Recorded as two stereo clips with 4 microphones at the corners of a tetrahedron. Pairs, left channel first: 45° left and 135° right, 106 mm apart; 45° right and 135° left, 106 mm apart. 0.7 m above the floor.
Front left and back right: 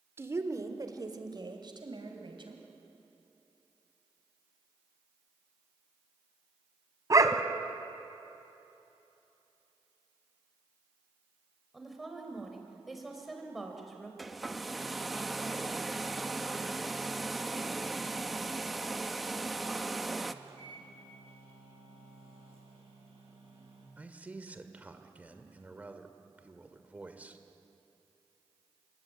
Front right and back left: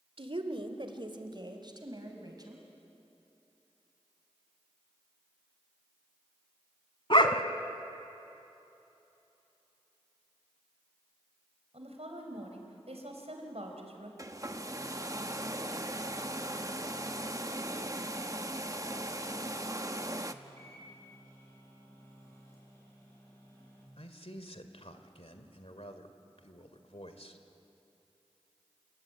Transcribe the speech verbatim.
Do you mean that he is engaged to marry Rachel? On the following morning, they saw seven barges rowing. I see, said Tot again in a rather bewildered voice.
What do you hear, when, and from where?
0.2 s a woman speaking: 160° left, 1.8 m; by 2.6 s 175° right, 4 m
7.1 s a dog barking: 80° right, 1.4 m
11.7 s a woman speaking: 135° left, 4.5 m
14.2 s a hair dryer: 135° left, 0.8 m
20.4 s a microwave: 105° right, 9 m
24.0 s a man speaking: 60° right, 2 m